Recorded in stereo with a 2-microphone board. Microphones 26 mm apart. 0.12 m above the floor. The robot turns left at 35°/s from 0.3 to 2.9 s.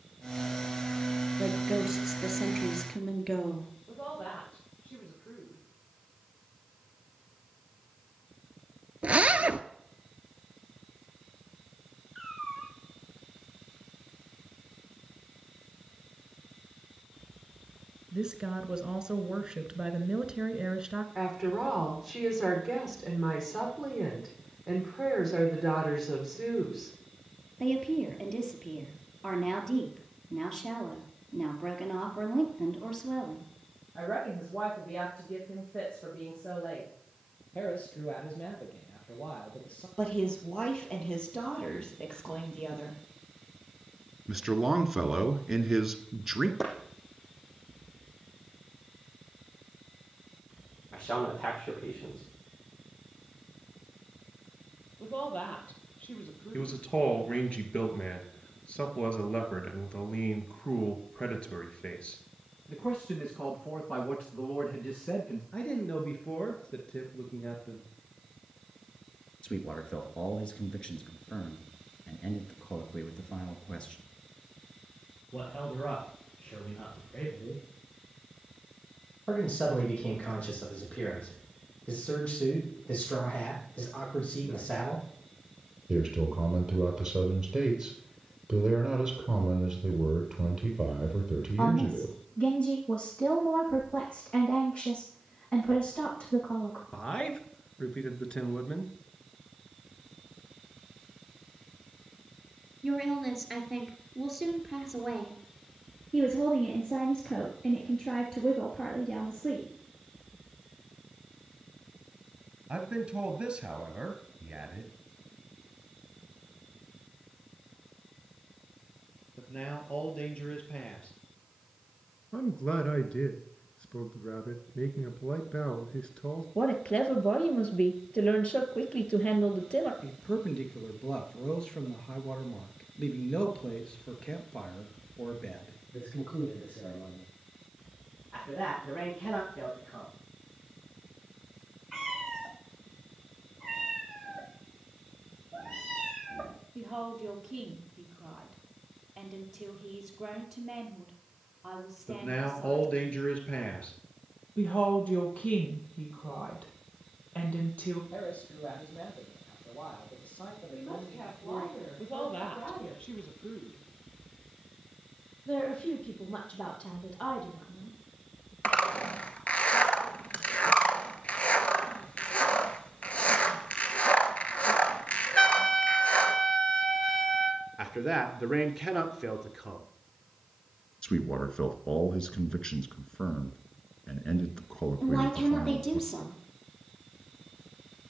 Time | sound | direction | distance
1.4 | a woman speaking | 150° right | 2 m
3.9 | a woman speaking | 60° left (ahead or behind) | 6 m
9.0 | a zipper | 55° right (ahead or behind) | 0.6 m
12.2 | a cat meowing | 10° left (ahead or behind) | 3.5 m
18.1 | a woman speaking | 30° right (ahead or behind) | 1.3 m
21.1 | a woman speaking | 5° left (ahead or behind) | 6 m
27.6 | a woman speaking | 20° left (ahead or behind) | 3 m
34.0 | a woman speaking | 35° left (ahead or behind) | 5.5 m
37.5 | a man speaking | 55° left (ahead or behind) | 2 m
40.0 | a woman speaking | 30° left (ahead or behind) | 3.5 m
44.3 | a man speaking | 10° right (ahead or behind) | 1.2 m
46.6 | a clap | centre (ahead or behind) | 5 m
50.9 | a man speaking | 45° left (ahead or behind) | 8.5 m
55.0 | a woman speaking | 60° left (ahead or behind) | 3.5 m
56.5 | a man speaking | 45° left (ahead or behind) | 2.5 m
62.7 | a man speaking | 65° left (ahead or behind) | 9 m
65.5 | a man speaking | 35° left (ahead or behind) | 1.6 m
69.4 | a man speaking | 35° left (ahead or behind) | 2 m
75.3 | a man speaking | 55° left (ahead or behind) | 3 m
79.3 | a man speaking | 50° left (ahead or behind) | 5.5 m
85.9 | a man speaking | 10° right (ahead or behind) | 2.5 m
91.6 | a woman speaking | 40° left (ahead or behind) | 8.5 m
96.9 | a man speaking | 35° left (ahead or behind) | 1.5 m
102.8 | a woman speaking | 5° right (ahead or behind) | 2.5 m
106.1 | a woman speaking | 30° left (ahead or behind) | 2.5 m
112.7 | a man speaking | 30° right (ahead or behind) | 1.6 m
119.4 | a man speaking | 45° left (ahead or behind) | 2 m
122.3 | a man speaking | 40° left (ahead or behind) | 1.4 m
126.5 | a woman speaking | 40° left (ahead or behind) | 2 m
130.0 | a man speaking | 35° left (ahead or behind) | 1.9 m
135.9 | a man speaking | 80° left | 7 m
138.3 | a man speaking | 40° left (ahead or behind) | 7 m
141.9 | a cat meowing | 10° left (ahead or behind) | 4 m
146.8 | a woman speaking | centre (ahead or behind) | 2.5 m
152.1 | a man speaking | 45° left (ahead or behind) | 2 m
154.6 | a woman speaking | 60° left (ahead or behind) | 3 m
158.1 | a man speaking | 55° left (ahead or behind) | 6 m
160.7 | a woman speaking | 75° left (ahead or behind) | 4.5 m
162.0 | a woman speaking | 40° left (ahead or behind) | 3 m
165.5 | a woman speaking | 35° left (ahead or behind) | 4.5 m
168.6 | a zipper | 55° left (ahead or behind) | 1.1 m
175.4 | a trumpet | 20° left (ahead or behind) | 1.2 m
177.8 | a man speaking | centre (ahead or behind) | 1.6 m
181.0 | a man speaking | 25° left (ahead or behind) | 1.2 m
185.0 | a woman speaking | 25° left (ahead or behind) | 3 m